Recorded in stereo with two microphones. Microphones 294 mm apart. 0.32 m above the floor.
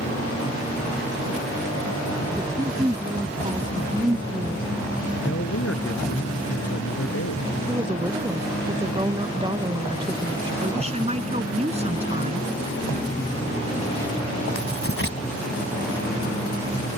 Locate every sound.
2.4 s a woman speaking: 15° right (ahead or behind)
5.2 s a man speaking: 55° left (ahead or behind)
7.7 s a woman speaking: 20° right (ahead or behind)
10.6 s a woman speaking: 20° right (ahead or behind)
14.6 s writing: 45° left (ahead or behind)